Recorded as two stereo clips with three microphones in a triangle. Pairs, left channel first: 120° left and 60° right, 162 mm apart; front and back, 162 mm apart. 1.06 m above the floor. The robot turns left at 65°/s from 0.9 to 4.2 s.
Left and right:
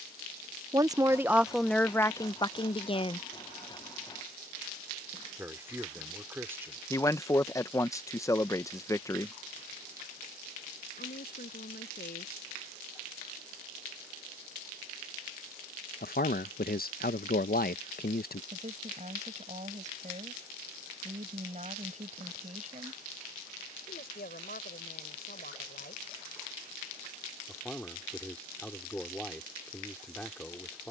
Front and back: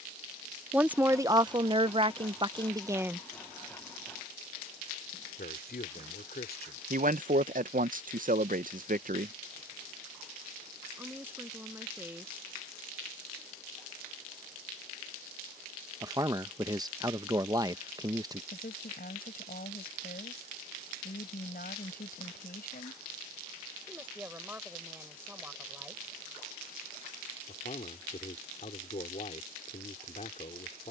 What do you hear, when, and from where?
0.7 s a woman speaking: 105° right; by 3.3 s 100° left
5.4 s a man speaking: 15° left
6.9 s a man speaking: 175° right
11.0 s a woman speaking: 100° left
16.0 s a man speaking: 115° left
18.5 s a woman speaking: 20° right
23.9 s a woman speaking: 105° left
27.5 s a man speaking: 40° left